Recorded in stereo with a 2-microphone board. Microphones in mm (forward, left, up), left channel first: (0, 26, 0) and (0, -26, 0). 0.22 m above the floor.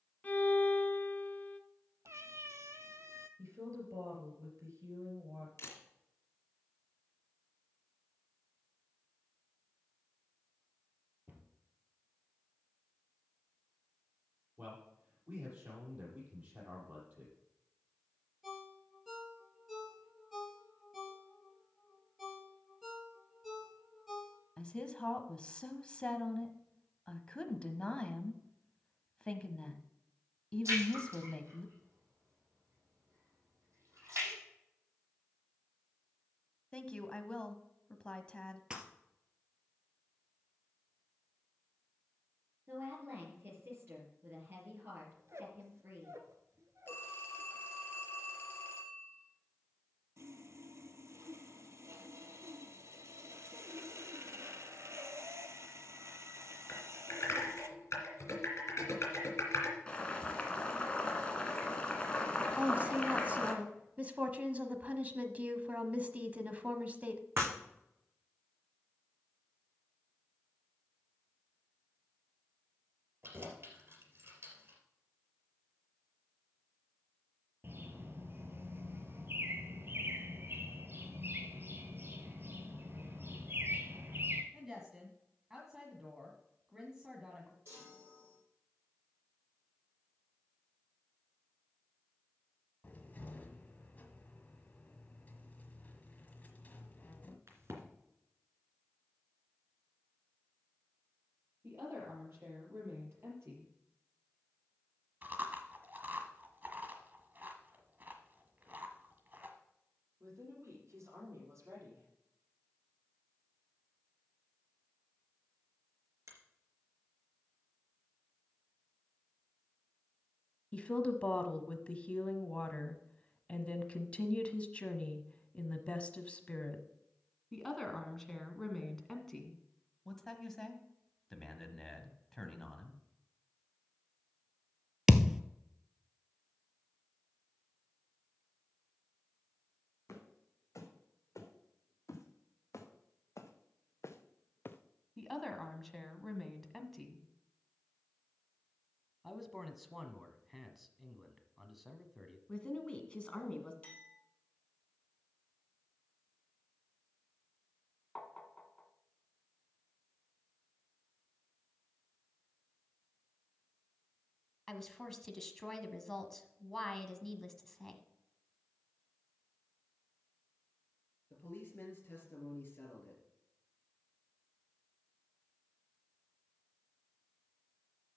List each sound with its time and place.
0.2 s a violin: 35° left (ahead or behind), 1.0 m
2.0 s a cat meowing: 75° right (ahead or behind), 0.5 m
3.4 s a woman speaking: 70° right (ahead or behind), 4 m
5.6 s a camera shutter: 60° left (ahead or behind), 2.5 m
11.3 s a cupboard door: 40° right (ahead or behind), 2.5 m
14.6 s a man speaking: 35° right (ahead or behind), 6 m
18.4 s a ringtone: centre (ahead or behind), 3.5 m
24.6 s a woman speaking: 20° left (ahead or behind), 1.0 m
30.6 s a splash: 70° right (ahead or behind), 5 m
36.7 s a woman speaking: 20° left (ahead or behind), 1.0 m
38.7 s breaking glass: 15° right (ahead or behind), 2.5 m
42.7 s a woman speaking: 50° right (ahead or behind), 4.5 m
45.2 s a squeak: 75° right (ahead or behind), 1.2 m
46.9 s a phone ringing: 50° left (ahead or behind), 3 m
50.2 s sawing: 70° right (ahead or behind), 0.9 m
56.7 s typing on a keyboard: 65° left (ahead or behind), 4 m
59.9 s boiling: 20° left (ahead or behind), 2 m
62.5 s a woman speaking: 30° right (ahead or behind), 1.1 m
67.4 s breaking glass: 55° right (ahead or behind), 5 m
73.2 s keys jangling: 55° right (ahead or behind), 3.5 m
77.6 s a bird: 50° right (ahead or behind), 1.6 m
84.5 s a woman speaking: 10° right (ahead or behind), 1.8 m
87.7 s a chime: 50° right (ahead or behind), 6.5 m
92.8 s a cupboard door: 35° left (ahead or behind), 1.6 m
97.5 s a crack: 65° right (ahead or behind), 2.5 m
101.6 s a woman speaking: 55° right (ahead or behind), 6.5 m
105.2 s chewing: 40° right (ahead or behind), 1.6 m
110.2 s a woman speaking: 70° right (ahead or behind), 6 m
116.3 s a finger snap: 65° right (ahead or behind), 3.5 m
120.7 s a woman speaking: 25° left (ahead or behind), 1.1 m
127.5 s a woman speaking: 10° left (ahead or behind), 1.7 m
130.1 s a man speaking: 10° left (ahead or behind), 1.4 m
135.1 s a thud: 10° right (ahead or behind), 0.7 m
140.1 s footsteps: 75° left (ahead or behind), 4 m; by 144.8 s 45° left (ahead or behind), 1.0 m
145.2 s a woman speaking: 5° left (ahead or behind), 1.4 m
149.2 s a man speaking: centre (ahead or behind), 1.3 m
152.5 s a woman speaking: 20° left (ahead or behind), 1.6 m
153.8 s a clink: 25° left (ahead or behind), 3.5 m
158.2 s tapping: 15° left (ahead or behind), 1.0 m
164.7 s a woman speaking: 10° left (ahead or behind), 1.2 m
171.3 s a man speaking: 40° left (ahead or behind), 4 m